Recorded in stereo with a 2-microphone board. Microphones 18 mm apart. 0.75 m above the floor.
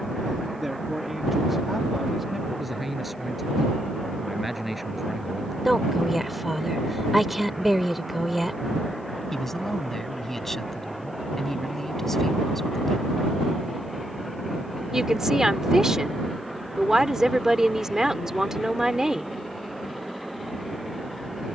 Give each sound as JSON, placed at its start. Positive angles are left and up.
{"t": 0.6, "sound": "a man speaking", "side_deg": -10}
{"t": 2.5, "sound": "a man speaking", "side_deg": -10}
{"t": 5.7, "sound": "a woman speaking", "side_deg": -10}
{"t": 9.3, "sound": "a man speaking", "side_deg": 20}
{"t": 14.9, "sound": "a woman speaking", "side_deg": -35}